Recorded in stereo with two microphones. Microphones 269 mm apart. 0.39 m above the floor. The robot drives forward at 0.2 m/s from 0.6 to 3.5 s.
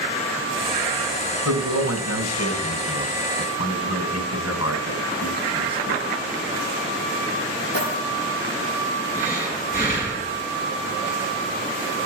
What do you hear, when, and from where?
1.4 s a man speaking: 75° left (ahead or behind), 3 m; by 6.0 s 70° left (ahead or behind), 3 m
7.7 s keys jangling: 45° left (ahead or behind), 8.5 m
9.2 s breathing: 10° right (ahead or behind), 5.5 m